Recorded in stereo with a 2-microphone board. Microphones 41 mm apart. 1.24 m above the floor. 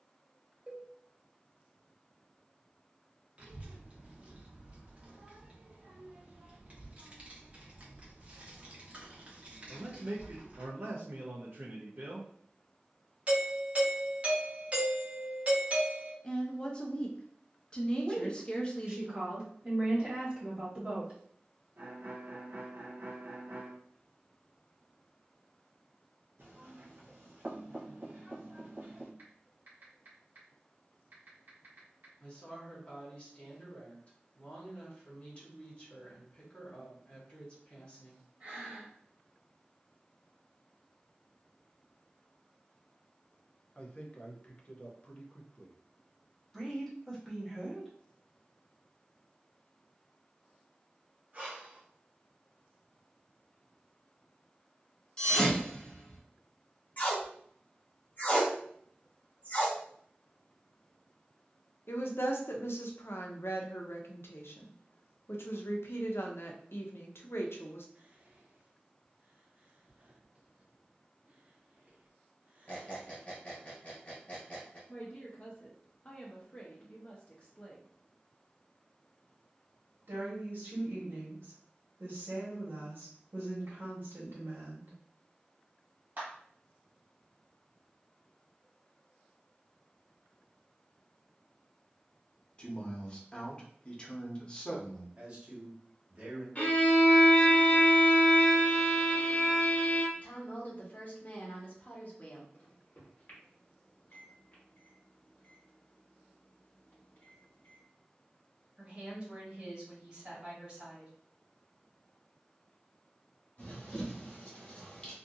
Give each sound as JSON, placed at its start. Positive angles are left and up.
{"t": 0.7, "sound": "a cowbell", "side_deg": -25, "distance_m": 0.7}
{"t": 3.4, "sound": "a child speaking", "side_deg": -35, "distance_m": 1.1}
{"t": 9.7, "sound": "a man speaking", "side_deg": -75, "distance_m": 0.8}
{"t": 13.3, "sound": "a doorbell", "side_deg": -35, "distance_m": 1.1}
{"t": 16.2, "sound": "a woman speaking", "side_deg": 25, "distance_m": 0.5}
{"t": 18.0, "sound": "a woman speaking", "side_deg": -40, "distance_m": 1.3}
{"t": 21.8, "sound": "a violin", "side_deg": -60, "distance_m": 0.7}
{"t": 26.4, "sound": "knocking", "side_deg": -60, "distance_m": 1.0}
{"t": 29.2, "sound": "typing on a keyboard", "side_deg": -50, "distance_m": 1.3}
{"t": 32.2, "sound": "a woman speaking", "side_deg": 30, "distance_m": 1.2}
{"t": 38.4, "sound": "breathing", "side_deg": -30, "distance_m": 1.9}
{"t": 43.8, "sound": "a man speaking", "side_deg": 35, "distance_m": 0.6}
{"t": 46.5, "sound": "a woman speaking", "side_deg": 5, "distance_m": 1.1}
{"t": 51.3, "sound": "breathing", "side_deg": -40, "distance_m": 1.2}
{"t": 55.2, "sound": "a thud", "side_deg": 15, "distance_m": 0.6}
{"t": 57.0, "sound": "tape being pulled", "side_deg": 40, "distance_m": 0.8}
{"t": 61.9, "sound": "a woman speaking", "side_deg": 75, "distance_m": 0.5}
{"t": 68.0, "sound": "whispering", "side_deg": -40, "distance_m": 0.8}
{"t": 72.7, "sound": "a squeak", "side_deg": 30, "distance_m": 1.8}
{"t": 74.9, "sound": "a woman speaking", "side_deg": 30, "distance_m": 0.5}
{"t": 80.1, "sound": "a woman speaking", "side_deg": -75, "distance_m": 1.3}
{"t": 86.2, "sound": "a clap", "side_deg": -45, "distance_m": 1.5}
{"t": 92.6, "sound": "a man speaking", "side_deg": 30, "distance_m": 0.8}
{"t": 95.2, "sound": "a man speaking", "side_deg": -35, "distance_m": 1.6}
{"t": 96.5, "sound": "a violin", "side_deg": 35, "distance_m": 1.6}
{"t": 100.2, "sound": "a woman speaking", "side_deg": 40, "distance_m": 1.1}
{"t": 102.5, "sound": "a microwave", "side_deg": 45, "distance_m": 1.3}
{"t": 108.8, "sound": "a woman speaking", "side_deg": -25, "distance_m": 1.9}
{"t": 113.6, "sound": "running footsteps", "side_deg": 40, "distance_m": 1.7}